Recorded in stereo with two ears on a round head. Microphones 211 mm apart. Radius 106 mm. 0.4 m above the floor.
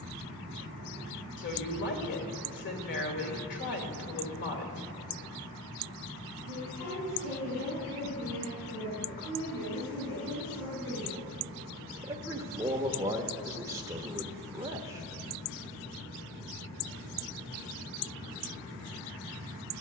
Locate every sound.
1.4 s a woman speaking: 50° left (ahead or behind), 2.0 m
6.4 s a woman speaking: 55° left (ahead or behind), 3.5 m
12.0 s a man speaking: 15° right (ahead or behind), 0.8 m